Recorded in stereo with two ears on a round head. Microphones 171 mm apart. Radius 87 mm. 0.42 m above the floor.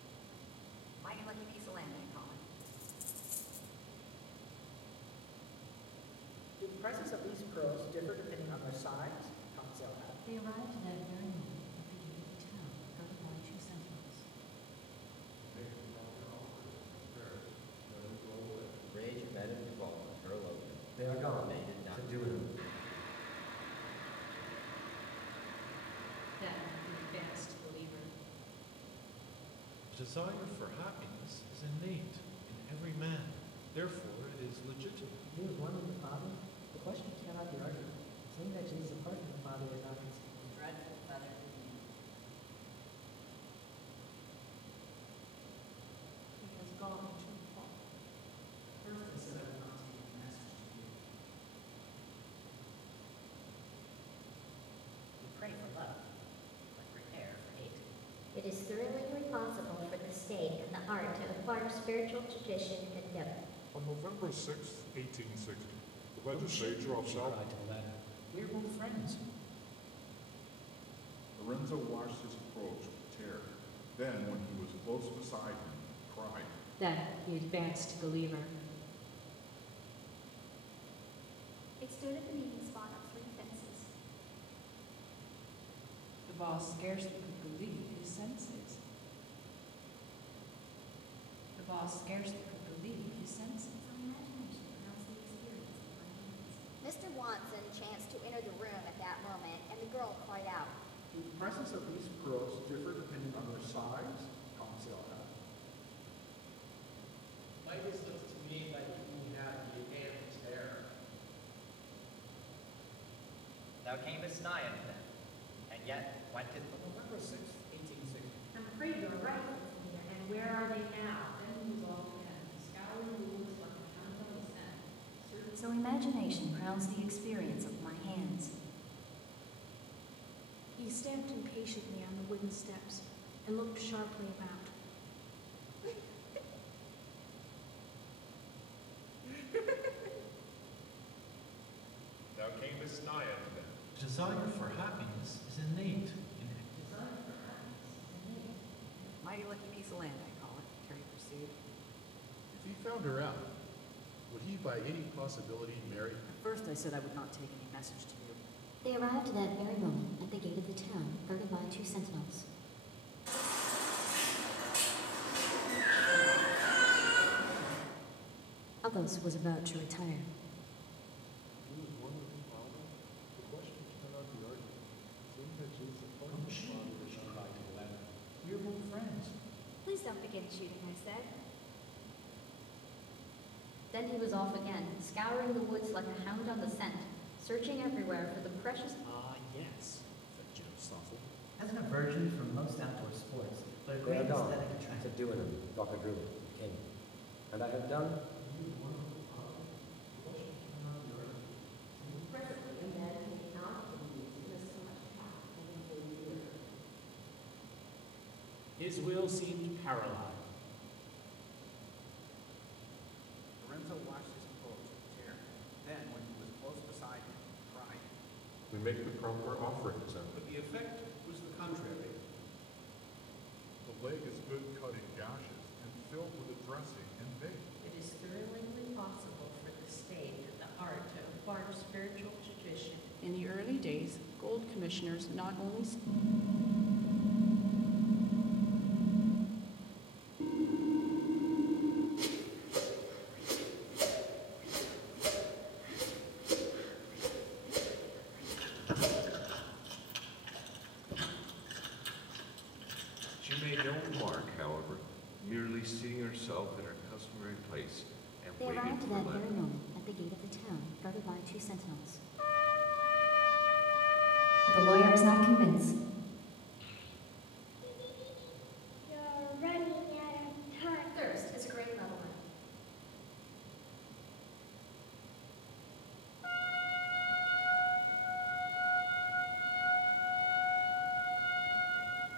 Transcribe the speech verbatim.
Mighty lucky piece of land, they call it. Do the prices of these pearls differ depending on their size? Sale at? They arrived that very morning at the gate of town, guarded by two sentinels. Rage, Madame Duval, and Earl Open. They are gone. They did not do it. That would be best, believer. Desire for happiness is innate in every man. Therefore, it is legitimate. He was one with the Father. The question cannot be argued. Saying that Jesus apart from the Father is not consistent. Dreadful feather. He has gone too far. First I said I would not take the message to you. We pray for love, but prepare for hate. It is thrillingly possible for the state and the art to acquire spiritual tradition and endeavor. On November sixth, eighteen sixty, the legislature of South... We're both friends. Lorenzo watched his approach with terror. Then, when he was close beside him, he cried. Then he advanced to Gulliver. It stood at the meeting spot of three fences. The boss scarcely could believe his senses. The boss scarcely could believe his senses. Mister Watson chanced to enter the room at that moment, and the girl cried out. Do the prices of these pearls differ depending on their size? Sale at? Midas looks to me like you have the advantage there. Thou camest nigh unto them, and yet wentest on November sixth, eighteen sixty. I'm afraid you're right, Leader. And where are they now? Then who's all can? Scouring rules like a hound on the scent. So imagination crowns the experience of my hands. He stamped impatiently on the wooden steps and looked sharply about. Thou camest nigh unto them. Desire for happiness is innate in it. Desire for happiness is innate. Mighty lucky piece of land, I call it, Terry pursued. If he found her out, would he by any possibility marry? At first I said I would not take any message to you. They arrived that very moment at the gate of the town, guarded by two sentinels. Athos was about to retire. He was one with the Father. The question cannot be argued. Seeing that Jesus apart from the Father is not by to eleven. We are both friends. Please don't begin shooting, I said. Then he was off again, scouring the woods like a hound on the scent, searching everywhere for the precious... Ah, uh, yes, said Jim softly. As an aversion from most outdoor sports, but a great aesthetic attraction. To doing them, Doctor Drew, King. And I have done... His will seemed paralyzed. Lorenzo watched his approach with terror. Then, when he was close beside him, he cried. We make the proper offering, sir. But the effect was the contrary. The leg is good cut in gashes and filled with a dressing and baked. It is thrillingly possible for the state and the art to acquire spiritual tradition. In the early days, gold commissioners not only... in her customary place and they arrived that very moment at the gate of the town, guarded by two sentinels. The lawyer was not convinced. You're running out of time. Thirst is a great leveler.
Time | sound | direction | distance
1.0 | a woman speaking | 10° right (ahead or behind) | 1.8 m
2.6 | a dropped coin | 50° left (ahead or behind) | 1.4 m
6.6 | a man speaking | 35° left (ahead or behind) | 2.0 m
10.2 | a woman speaking | 50° right (ahead or behind) | 3 m
15.4 | a man speaking | 45° right (ahead or behind) | 4.5 m
18.8 | a man speaking | 35° left (ahead or behind) | 1.7 m
21.0 | a man speaking | 55° right (ahead or behind) | 3 m
22.6 | boiling | 70° right (ahead or behind) | 3 m
26.4 | a woman speaking | 50° right (ahead or behind) | 3 m
29.9 | a man speaking | 50° right (ahead or behind) | 1.1 m
35.2 | a man speaking | 30° right (ahead or behind) | 1.7 m
40.3 | a man speaking | 35° right (ahead or behind) | 3 m
46.4 | a woman speaking | 30° right (ahead or behind) | 2.5 m
48.6 | a man speaking | 50° right (ahead or behind) | 3 m
55.2 | a man speaking | 50° right (ahead or behind) | 2 m
58.3 | a woman speaking | 5° right (ahead or behind) | 1.3 m
63.7 | a man speaking | 15° right (ahead or behind) | 1.0 m
66.3 | a man speaking | 25° right (ahead or behind) | 1.7 m
71.4 | a man speaking | 10° left (ahead or behind) | 1.1 m
76.8 | a woman speaking | 20° right (ahead or behind) | 0.9 m
81.8 | a woman speaking | 5° right (ahead or behind) | 1.6 m
86.3 | a woman speaking | 30° right (ahead or behind) | 2 m
91.6 | a woman speaking | 50° right (ahead or behind) | 2 m
93.8 | a woman speaking | 75° right (ahead or behind) | 5.5 m
96.8 | a woman speaking | 20° left (ahead or behind) | 0.7 m
101.1 | a man speaking | 50° right (ahead or behind) | 2.5 m
107.6 | a woman speaking | 60° right (ahead or behind) | 2.5 m
113.8 | a man speaking | 10° right (ahead or behind) | 2.5 m
116.7 | a man speaking | 20° right (ahead or behind) | 2 m
118.5 | a woman speaking | 60° right (ahead or behind) | 2.5 m
121.4 | a woman speaking | 45° right (ahead or behind) | 5.5 m
125.5 | a woman speaking | 5° right (ahead or behind) | 2.5 m
130.8 | a woman speaking | 50° right (ahead or behind) | 1.8 m
135.8 | laughter | 55° right (ahead or behind) | 1.3 m
142.3 | a man speaking | 45° left (ahead or behind) | 1.8 m
143.9 | a man speaking | 40° right (ahead or behind) | 3 m
146.7 | a man speaking | 75° right (ahead or behind) | 4.5 m
149.2 | a woman speaking | 10° right (ahead or behind) | 0.8 m
152.5 | a man speaking | 15° right (ahead or behind) | 0.9 m
156.3 | a man speaking | 15° left (ahead or behind) | 0.7 m
158.8 | a woman speaking | 25° right (ahead or behind) | 1.0 m
163.3 | a baby crying | 80° right | 6 m
168.8 | a woman speaking | 15° left (ahead or behind) | 0.8 m
171.6 | a man speaking | 30° left (ahead or behind) | 1.1 m
176.3 | a man speaking | 5° left (ahead or behind) | 2.5 m
179.9 | a woman speaking | 25° left (ahead or behind) | 1.2 m
183.9 | a woman speaking | 10° right (ahead or behind) | 1.6 m
189.0 | a man speaking | 35° left (ahead or behind) | 1.0 m
191.6 | a man speaking | 55° right (ahead or behind) | 5 m
194.1 | a man speaking | 25° left (ahead or behind) | 1.1 m
198.4 | a man speaking | 55° right (ahead or behind) | 3.5 m
202.3 | a woman speaking | 55° right (ahead or behind) | 3 m
208.8 | a man speaking | 15° right (ahead or behind) | 1.4 m
213.6 | a man speaking | 15° right (ahead or behind) | 2 m
218.7 | a man speaking | 20° left (ahead or behind) | 1.3 m
220.3 | a man speaking | 70° right (ahead or behind) | 3.5 m
223.9 | a man speaking | 15° right (ahead or behind) | 1.2 m
227.8 | a woman speaking | 60° right (ahead or behind) | 3 m
233.2 | a woman speaking | centre (ahead or behind) | 0.8 m
236.1 | typing on a keyboard | 40° right (ahead or behind) | 2.5 m
242.2 | a whoosh | 75° right (ahead or behind) | 1.4 m
248.6 | chewing | 45° right (ahead or behind) | 1.6 m
253.4 | a man speaking | 5° right (ahead or behind) | 1.2 m
258.6 | a woman speaking | 15° left (ahead or behind) | 0.8 m
262.4 | a trumpet | 70° left (ahead or behind) | 0.8 m
264.7 | a woman speaking | 15° right (ahead or behind) | 3 m
266.8 | a child speaking | 40° left (ahead or behind) | 1.1 m
271.1 | a woman speaking | 65° right (ahead or behind) | 4.5 m
276.4 | a trumpet | 20° left (ahead or behind) | 1.8 m